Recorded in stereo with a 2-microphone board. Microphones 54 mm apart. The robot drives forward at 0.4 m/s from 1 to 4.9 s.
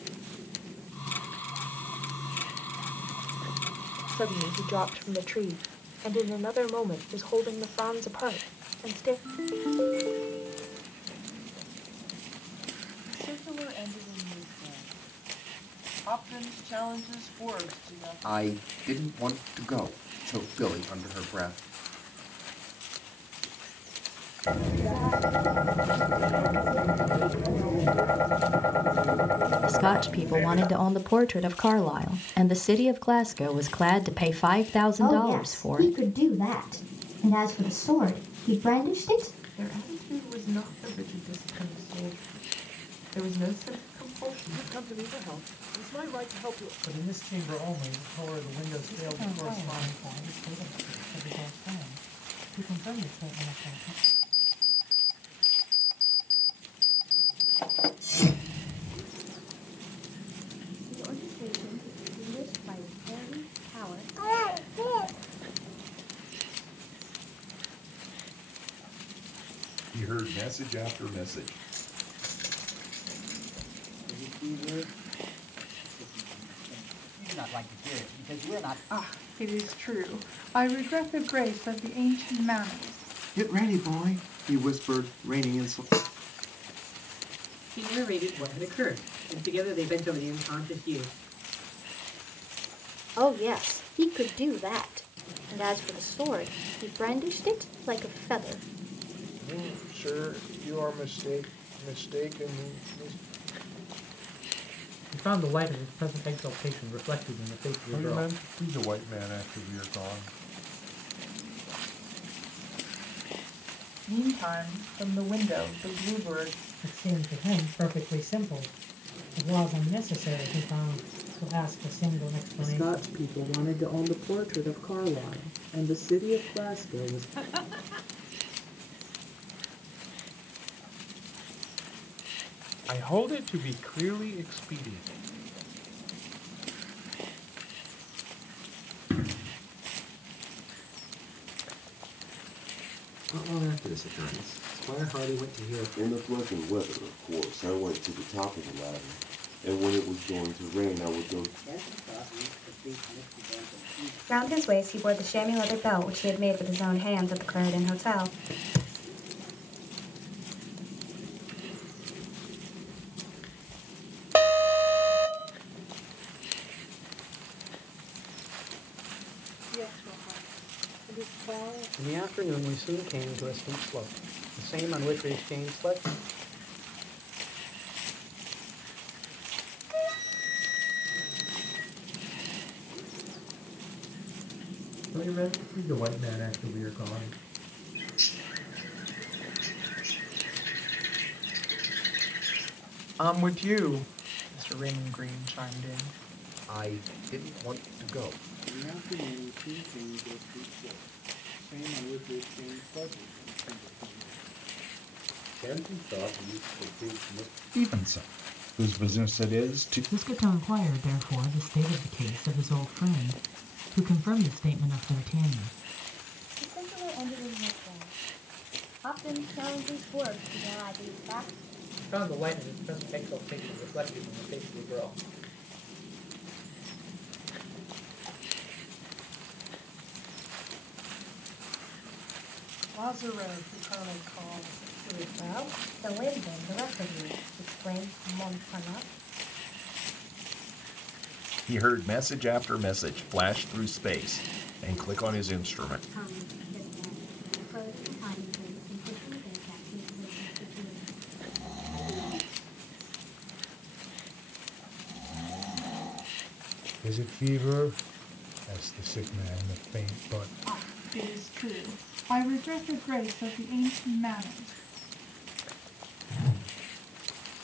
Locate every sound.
4.2 s a woman speaking: 20° left (ahead or behind), 1.0 m; by 9.2 s 15° left (ahead or behind), 1.1 m
9.2 s a ringtone: 40° right (ahead or behind), 1.1 m
13.1 s a woman speaking: 10° right (ahead or behind), 2 m
18.2 s a man speaking: 10° right (ahead or behind), 2.5 m
24.5 s tapping: 50° left (ahead or behind), 4 m
29.6 s a woman speaking: 5° left (ahead or behind), 0.9 m
35.0 s a woman speaking: 35° left (ahead or behind), 3.5 m
39.6 s a woman speaking: 20° left (ahead or behind), 3 m
44.5 s a man speaking: 10° right (ahead or behind), 1.2 m
46.8 s a man speaking: 25° left (ahead or behind), 2.5 m
48.9 s a woman speaking: 35° left (ahead or behind), 2.5 m
54.0 s an alarm clock: 20° left (ahead or behind), 1.0 m
58.0 s a thud: 45° left (ahead or behind), 4 m
60.9 s a woman speaking: 10° right (ahead or behind), 2.5 m
64.2 s a child speaking: 30° left (ahead or behind), 1.2 m
69.9 s a man speaking: 20° right (ahead or behind), 8 m
71.7 s keys jangling: 30° left (ahead or behind), 3 m
74.1 s a man speaking: 15° right (ahead or behind), 5 m
77.2 s a man speaking: 40° right (ahead or behind), 2 m
78.9 s a woman speaking: 25° right (ahead or behind), 2.5 m
83.4 s a man speaking: 15° right (ahead or behind), 2.5 m
85.9 s a snare drum: 70° left (ahead or behind), 0.5 m
87.8 s a man speaking: 20° right (ahead or behind), 5.5 m
93.2 s a woman speaking: 35° right (ahead or behind), 1.0 m
99.4 s a man speaking: 10° right (ahead or behind), 0.8 m
105.1 s a man speaking: 35° left (ahead or behind), 1.6 m
107.9 s a man speaking: 30° left (ahead or behind), 1.4 m
114.1 s a woman speaking: 45° right (ahead or behind), 2 m
116.8 s a man speaking: 30° left (ahead or behind), 5.5 m
122.6 s a woman speaking: 50° left (ahead or behind), 5.5 m
127.3 s laughter: 5° left (ahead or behind), 2.5 m
132.9 s a man speaking: 25° left (ahead or behind), 0.8 m
139.1 s an explosion: 40° right (ahead or behind), 2 m
143.3 s a man speaking: 10° left (ahead or behind), 3.5 m
146.0 s a man speaking: 10° right (ahead or behind), 7 m
151.6 s a man speaking: 25° right (ahead or behind), 5.5 m
154.3 s a woman speaking: 20° left (ahead or behind), 2.5 m
158.5 s a crack: 40° left (ahead or behind), 1.9 m
164.3 s an alarm: 40° right (ahead or behind), 1.1 m
169.7 s a woman speaking: centre (ahead or behind), 8.5 m
172.0 s a man speaking: 25° right (ahead or behind), 1.3 m
176.1 s a snare drum: 45° left (ahead or behind), 1.6 m
179.9 s a flute: 5° left (ahead or behind), 7.5 m
185.1 s a man speaking: 25° left (ahead or behind), 5 m
187.9 s a bird: 45° left (ahead or behind), 3.5 m
193.2 s a woman speaking: 20° right (ahead or behind), 1.4 m
196.7 s a man speaking: 35° right (ahead or behind), 1.6 m
198.7 s a man speaking: 5° right (ahead or behind), 8 m
205.6 s a man speaking: 20° left (ahead or behind), 4.5 m
207.8 s a man speaking: 40° right (ahead or behind), 1.3 m
210.1 s a woman speaking: 20° right (ahead or behind), 1.4 m
216.6 s a woman speaking: 10° right (ahead or behind), 1.5 m
222.0 s a man speaking: 20° left (ahead or behind), 6 m
228.2 s a splash: 25° right (ahead or behind), 5 m
232.9 s a woman speaking: 55° right (ahead or behind), 1.4 m
235.4 s a woman speaking: 20° left (ahead or behind), 2.5 m
241.7 s a man speaking: centre (ahead or behind), 0.9 m
246.1 s a woman speaking: 25° left (ahead or behind), 3.5 m
251.4 s snoring: 5° right (ahead or behind), 6 m
257.0 s a man speaking: 20° right (ahead or behind), 1.0 m
260.6 s a woman speaking: centre (ahead or behind), 9.5 m
266.3 s a whoosh: 45° left (ahead or behind), 1.5 m